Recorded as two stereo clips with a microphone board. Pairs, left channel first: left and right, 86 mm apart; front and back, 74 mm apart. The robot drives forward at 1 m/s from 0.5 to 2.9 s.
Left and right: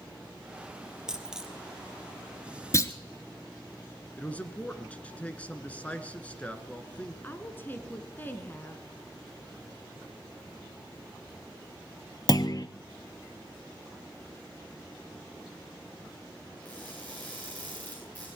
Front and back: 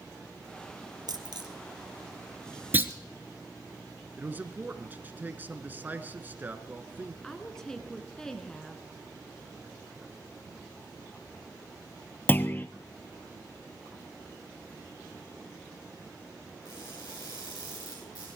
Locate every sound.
1.1 s a dropped coin: 170° right, 1.5 m; by 1.5 s 175° right, 1.9 m
2.7 s a clunk: 125° left, 0.8 m; by 2.9 s 135° left, 0.9 m
4.2 s a man speaking: 145° left, 1.3 m
7.2 s a woman speaking: 70° left, 1.3 m
12.3 s a clunk: 60° left, 0.8 m
16.6 s crushing: 20° left, 9 m